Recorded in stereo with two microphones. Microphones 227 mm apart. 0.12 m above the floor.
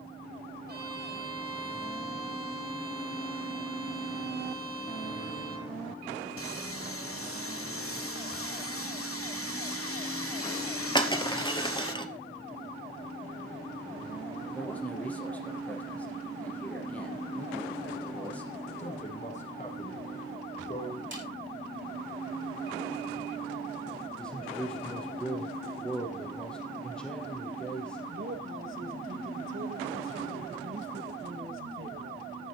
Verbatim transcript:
There was no resource for the protest, and here again, of course, something must happen. So, this individual must will world that must enchant in the gaze. Your policy is intended to tell the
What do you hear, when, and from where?
0.7 s a violin: 40° right (ahead or behind), 5 m
6.4 s sawing: 65° left (ahead or behind), 0.9 m
10.9 s breaking glass: 20° left (ahead or behind), 1.7 m
14.6 s a man speaking: 5° left (ahead or behind), 3.5 m
18.8 s a man speaking: 30° left (ahead or behind), 5.5 m
21.1 s a snare drum: 50° right (ahead or behind), 7 m
24.2 s a man speaking: 5° left (ahead or behind), 3 m
28.1 s a man speaking: 60° right (ahead or behind), 2.5 m